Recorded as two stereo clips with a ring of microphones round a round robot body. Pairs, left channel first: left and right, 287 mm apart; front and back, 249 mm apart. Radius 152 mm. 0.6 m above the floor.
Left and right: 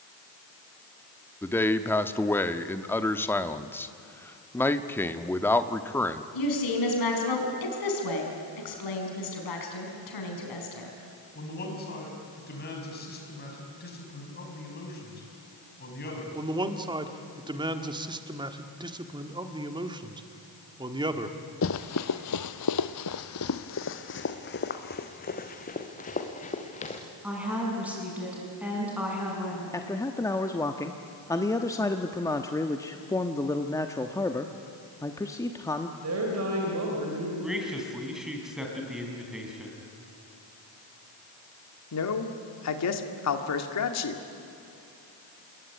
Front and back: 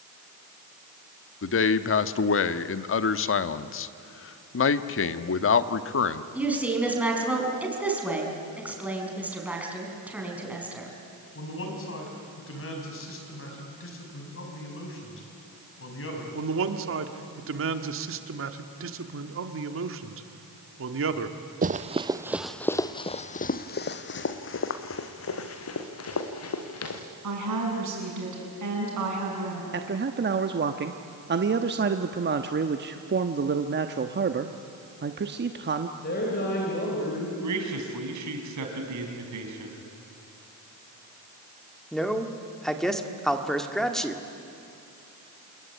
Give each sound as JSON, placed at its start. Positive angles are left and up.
{"t": 1.4, "sound": "a man speaking", "azimuth_deg": 10, "distance_m": 1.0}
{"t": 6.3, "sound": "a woman speaking", "azimuth_deg": 95, "distance_m": 5.5}
{"t": 11.3, "sound": "a man speaking", "azimuth_deg": 35, "distance_m": 5.5}
{"t": 16.4, "sound": "a man speaking", "azimuth_deg": -160, "distance_m": 1.6}
{"t": 21.6, "sound": "running footsteps", "azimuth_deg": 130, "distance_m": 1.0}
{"t": 27.2, "sound": "a woman speaking", "azimuth_deg": -175, "distance_m": 7.5}
{"t": 29.7, "sound": "a man speaking", "azimuth_deg": 165, "distance_m": 1.0}
{"t": 36.0, "sound": "a woman speaking", "azimuth_deg": -55, "distance_m": 3.5}
{"t": 37.4, "sound": "a man speaking", "azimuth_deg": 180, "distance_m": 4.0}
{"t": 41.9, "sound": "a man speaking", "azimuth_deg": 90, "distance_m": 1.9}